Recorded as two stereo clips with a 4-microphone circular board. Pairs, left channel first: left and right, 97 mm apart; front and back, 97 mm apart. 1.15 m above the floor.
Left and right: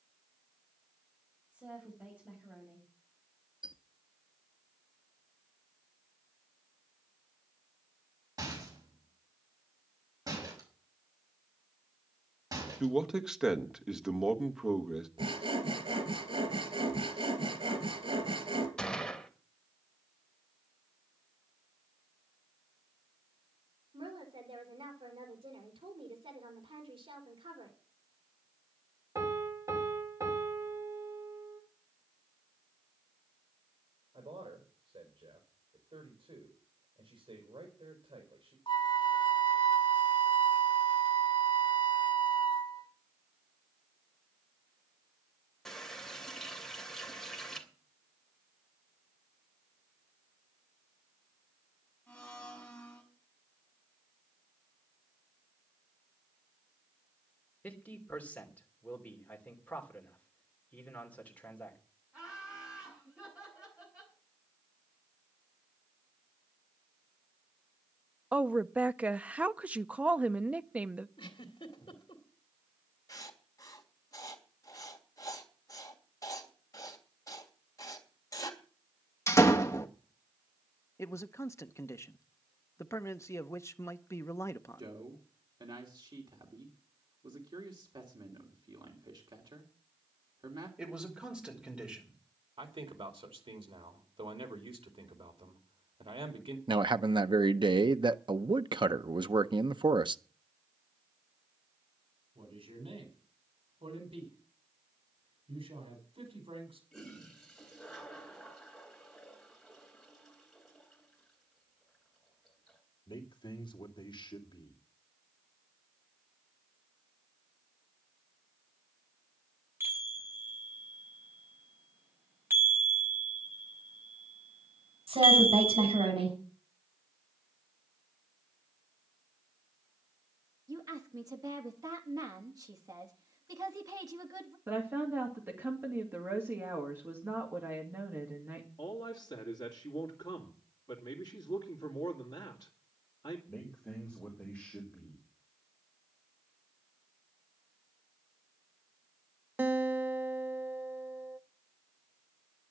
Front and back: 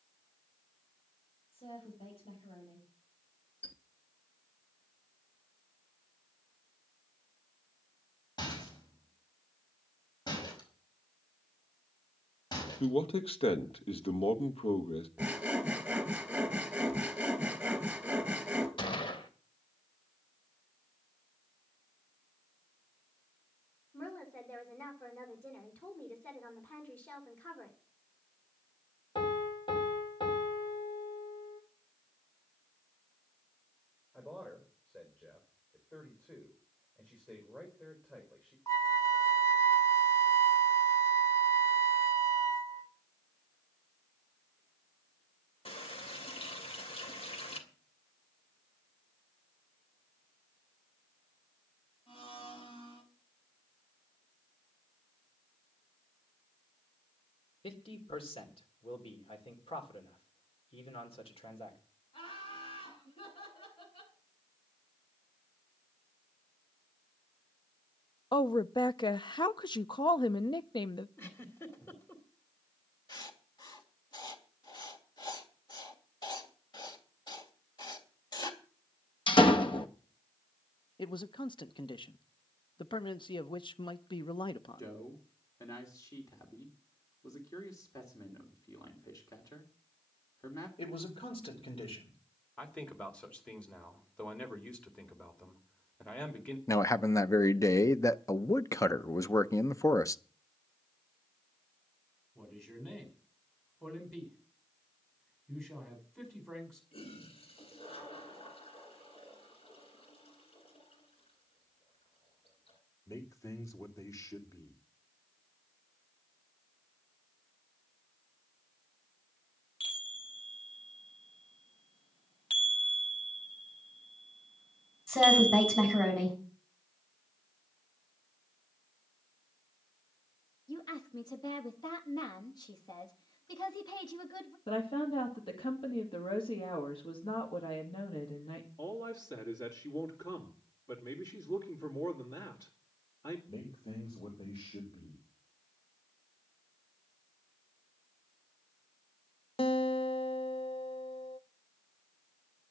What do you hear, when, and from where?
1.5 s a woman speaking: 15° right, 7.5 m
3.6 s a squeak: 70° right, 0.8 m
8.4 s a rattle: 40° right, 5.5 m
12.8 s a man speaking: 5° right, 1.2 m
15.2 s sawing: 100° right, 3 m
18.8 s a gunshot: 10° left, 1.4 m
23.9 s a woman speaking: 75° right, 4 m
29.1 s a piano: 35° right, 3.5 m
34.1 s a man speaking: 75° right, 5 m
38.7 s a flute: 60° left, 1.3 m
45.6 s a running tap: 5° left, 3 m
52.1 s a blender: 10° left, 5 m
57.6 s a man speaking: 15° left, 3 m
62.1 s laughter: 10° right, 8 m
68.3 s a woman speaking: 15° right, 0.5 m
71.2 s a giggle: 65° left, 2.5 m
73.1 s writing: 40° left, 2.5 m
79.3 s a door slam: 30° left, 1.2 m
81.0 s a man speaking: 30° left, 0.8 m
84.8 s a man speaking: 55° right, 2.5 m
90.8 s a man speaking: 10° right, 5 m
92.6 s a man speaking: 75° right, 3 m
96.7 s a man speaking: 55° right, 0.6 m
102.3 s a man speaking: 85° right, 5.5 m
106.9 s a toilet flushing: straight ahead, 10 m
113.1 s a man speaking: 55° left, 2.5 m
119.8 s a chime: 25° right, 3.5 m
125.1 s a woman speaking: 85° right, 6.5 m
130.7 s a woman speaking: 40° right, 2 m
134.7 s a woman speaking: 25° right, 2 m
138.8 s a man speaking: 40° left, 2.5 m
143.5 s a man speaking: 15° left, 4 m
149.6 s a guitar: 20° right, 0.6 m